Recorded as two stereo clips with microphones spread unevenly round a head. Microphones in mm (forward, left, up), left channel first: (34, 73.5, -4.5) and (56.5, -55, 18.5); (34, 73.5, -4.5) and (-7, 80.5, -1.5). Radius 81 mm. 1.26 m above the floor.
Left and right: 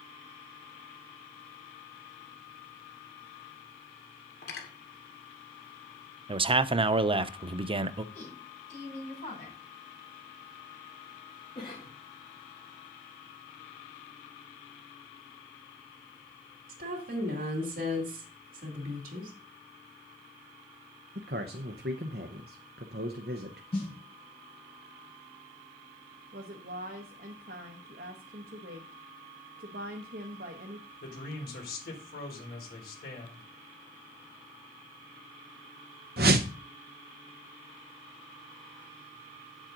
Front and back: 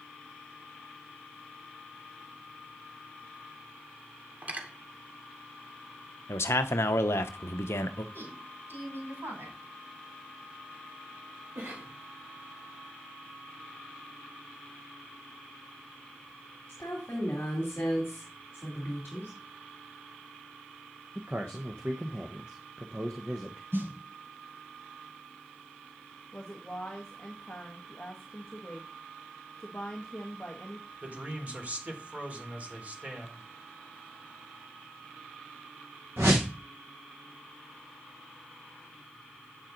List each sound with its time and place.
4.4 s cutlery clinking: 125° left, 2 m
6.3 s a man speaking: 30° right, 0.6 m
8.1 s a woman speaking: 150° left, 8 m
11.6 s a cough: 160° left, 2.5 m
16.7 s a woman speaking: 80° right, 2.5 m
21.1 s a man speaking: 110° right, 0.8 m
23.7 s a snare drum: 160° left, 6 m
26.3 s a woman speaking: 90° right, 1.0 m
31.0 s a man speaking: 120° left, 3.5 m
36.2 s a whoosh: 115° right, 0.8 m